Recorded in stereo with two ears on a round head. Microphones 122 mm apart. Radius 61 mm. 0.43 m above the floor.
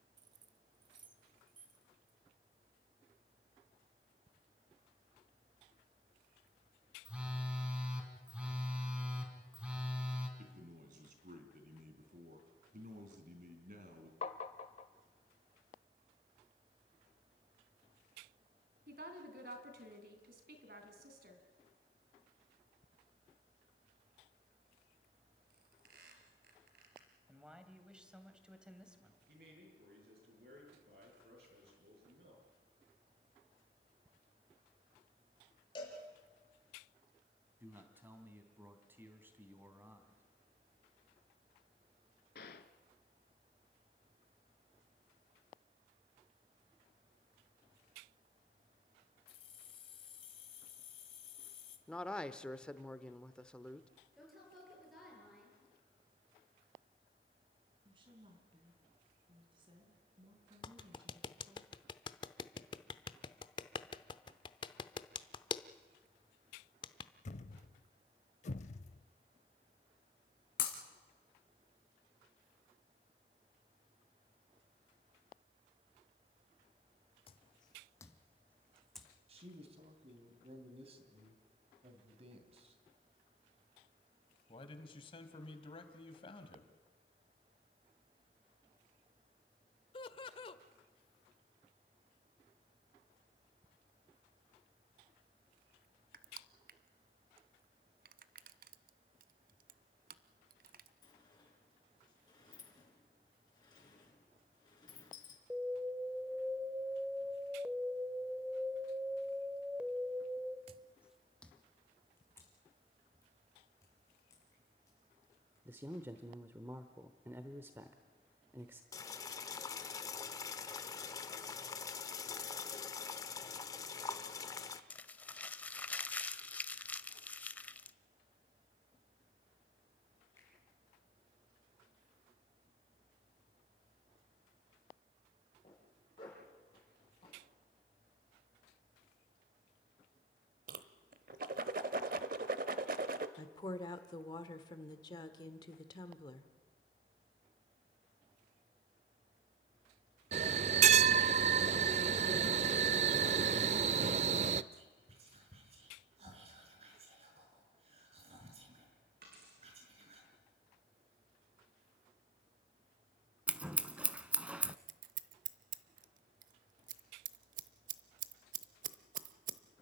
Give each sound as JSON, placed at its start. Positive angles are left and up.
{"t": 0.2, "sound": "keys jangling", "side_deg": -30, "distance_m": 0.7}
{"t": 7.0, "sound": "a phone buzzing", "side_deg": -5, "distance_m": 3.0}
{"t": 10.4, "sound": "a man speaking", "side_deg": -60, "distance_m": 3.5}
{"t": 14.2, "sound": "tapping", "side_deg": 50, "distance_m": 1.3}
{"t": 18.9, "sound": "a woman speaking", "side_deg": -75, "distance_m": 3.5}
{"t": 25.5, "sound": "a squeak", "side_deg": -75, "distance_m": 3.5}
{"t": 27.3, "sound": "a man speaking", "side_deg": -5, "distance_m": 2.5}
{"t": 29.3, "sound": "a man speaking", "side_deg": -80, "distance_m": 7.0}
{"t": 35.8, "sound": "a cowbell", "side_deg": 30, "distance_m": 4.5}
{"t": 37.6, "sound": "a man speaking", "side_deg": -15, "distance_m": 2.5}
{"t": 42.4, "sound": "a gunshot", "side_deg": 80, "distance_m": 1.1}
{"t": 49.3, "sound": "keys jangling", "side_deg": 40, "distance_m": 2.0}
{"t": 51.9, "sound": "a man speaking", "side_deg": 10, "distance_m": 0.9}
{"t": 54.2, "sound": "a woman speaking", "side_deg": 0, "distance_m": 8.0}
{"t": 57.9, "sound": "a woman speaking", "side_deg": -40, "distance_m": 4.0}
{"t": 60.6, "sound": "a clap", "side_deg": 35, "distance_m": 0.7}
{"t": 67.2, "sound": "a thud", "side_deg": 55, "distance_m": 0.6}
{"t": 70.6, "sound": "breaking glass", "side_deg": 75, "distance_m": 3.0}
{"t": 77.3, "sound": "footsteps", "side_deg": 45, "distance_m": 1.1}
{"t": 79.3, "sound": "a man speaking", "side_deg": -45, "distance_m": 3.0}
{"t": 84.5, "sound": "a man speaking", "side_deg": 40, "distance_m": 2.5}
{"t": 89.9, "sound": "laughter", "side_deg": 35, "distance_m": 1.2}
{"t": 96.1, "sound": "crushing", "side_deg": -70, "distance_m": 0.8}
{"t": 101.0, "sound": "a sliding door", "side_deg": 35, "distance_m": 4.0}
{"t": 105.5, "sound": "an alarm", "side_deg": -10, "distance_m": 1.3}
{"t": 110.7, "sound": "footsteps", "side_deg": -45, "distance_m": 0.5}
{"t": 115.7, "sound": "a man speaking", "side_deg": -15, "distance_m": 0.9}
{"t": 118.9, "sound": "boiling", "side_deg": 25, "distance_m": 0.9}
{"t": 124.9, "sound": "crumpling", "side_deg": 15, "distance_m": 0.6}
{"t": 130.4, "sound": "a finger snap", "side_deg": 20, "distance_m": 6.0}
{"t": 135.6, "sound": "a zipper", "side_deg": 35, "distance_m": 8.5}
{"t": 140.7, "sound": "a whoosh", "side_deg": -65, "distance_m": 0.9}
{"t": 143.4, "sound": "a woman speaking", "side_deg": 30, "distance_m": 1.3}
{"t": 150.3, "sound": "a bell", "side_deg": -50, "distance_m": 0.5}
{"t": 154.7, "sound": "whispering", "side_deg": -45, "distance_m": 5.5}
{"t": 159.2, "sound": "a dropped coin", "side_deg": -75, "distance_m": 6.5}
{"t": 163.5, "sound": "scissors", "side_deg": -10, "distance_m": 0.6}
{"t": 164.9, "sound": "scissors", "side_deg": -70, "distance_m": 0.8}